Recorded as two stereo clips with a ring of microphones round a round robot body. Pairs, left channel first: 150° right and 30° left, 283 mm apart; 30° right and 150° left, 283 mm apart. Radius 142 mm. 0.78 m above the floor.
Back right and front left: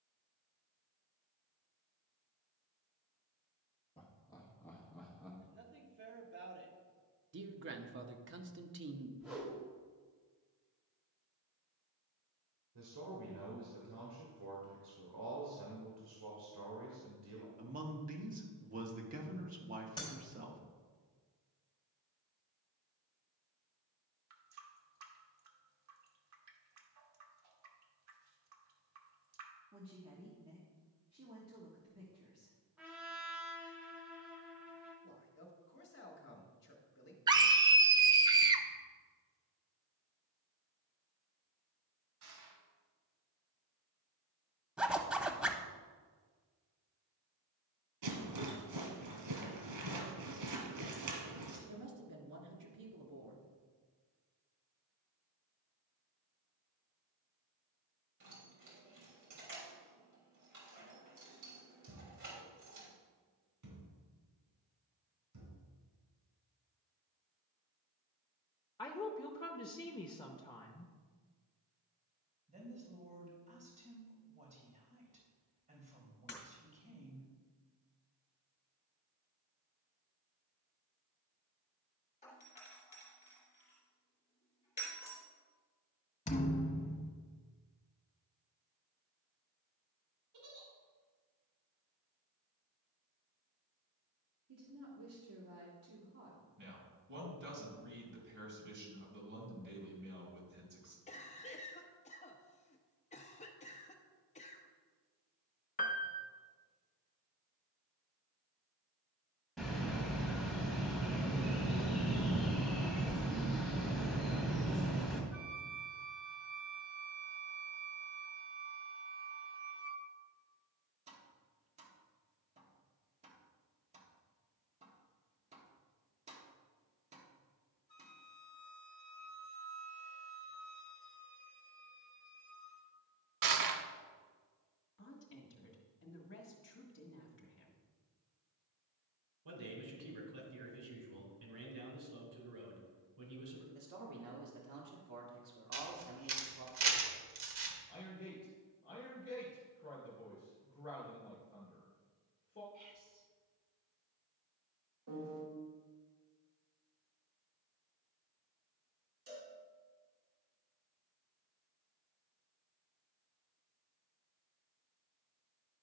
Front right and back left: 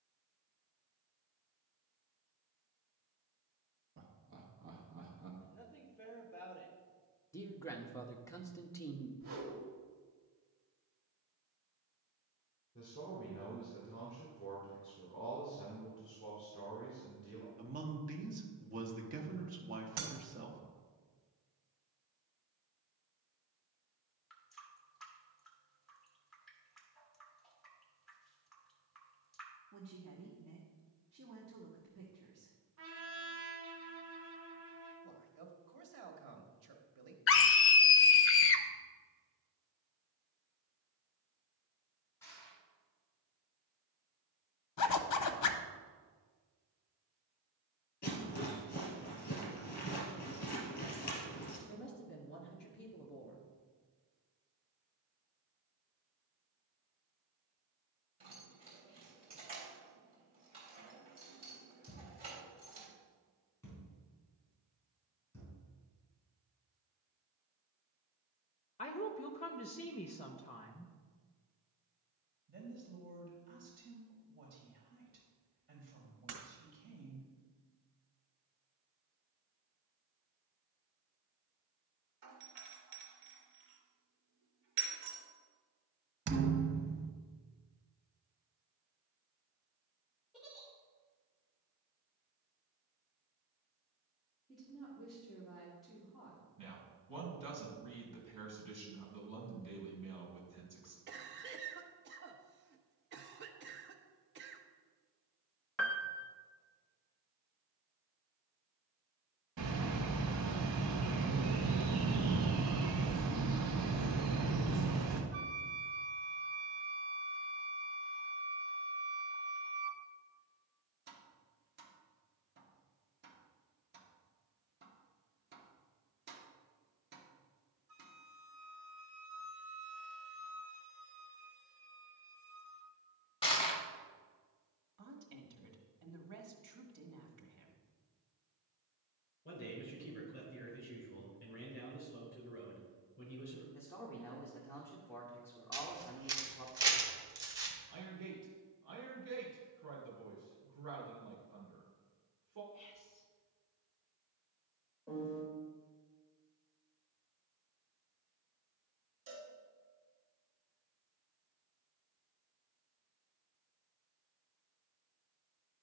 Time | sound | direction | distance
4.0 | laughter | 150° left | 1.3 m
5.4 | a man speaking | 50° left | 1.3 m
7.3 | a man speaking | 45° left | 0.9 m
9.2 | a whoosh | 115° left | 2.0 m
12.8 | a man speaking | 35° left | 2 m
17.6 | a man speaking | 90° left | 1.2 m
20.0 | breaking glass | 135° left | 2 m
24.3 | a running tap | 60° left | 1.3 m
29.7 | a woman speaking | 100° left | 1.4 m
32.8 | a trumpet | 115° left | 1.9 m
35.0 | a man speaking | 160° left | 1.5 m
37.3 | a scream | 40° right | 0.6 m
42.2 | crushing | 50° left | 2.5 m
44.8 | a zipper | 55° right | 0.6 m
48.0 | a rattle | 25° left | 2.5 m
51.7 | a woman speaking | 20° left | 2 m
58.2 | keys jangling | 80° left | 3.5 m
61.9 | a thud | 50° left | 4 m
68.8 | a woman speaking | 85° right | 0.6 m
72.5 | a woman speaking | 90° left | 3.5 m
76.3 | breaking glass | 155° left | 1.7 m
82.2 | a doorbell | 145° left | 3 m
86.3 | a thud | 165° left | 0.7 m
90.3 | a giggle | 60° left | 3.5 m
94.5 | a woman speaking | 60° left | 2 m
96.6 | a man speaking | 80° left | 4 m
101.1 | a cough | 160° left | 1.0 m
105.8 | a piano | 110° right | 0.9 m
109.6 | a bird | 120° left | 2 m
115.3 | a flute | 115° left | 1.1 m
121.1 | tapping | 95° left | 1.3 m
127.9 | a flute | 140° left | 2 m
133.4 | crushing | 40° left | 1.0 m
135.0 | a woman speaking | 165° left | 1.6 m
139.4 | a man speaking | 30° left | 3.5 m
143.7 | a man speaking | 50° left | 1.6 m
145.7 | a camera shutter | 75° left | 1.4 m
147.9 | a man speaking | 150° left | 2 m
152.7 | whispering | 10° left | 1.1 m
155.1 | a piano | 55° left | 3.5 m
159.3 | a cowbell | 85° left | 3 m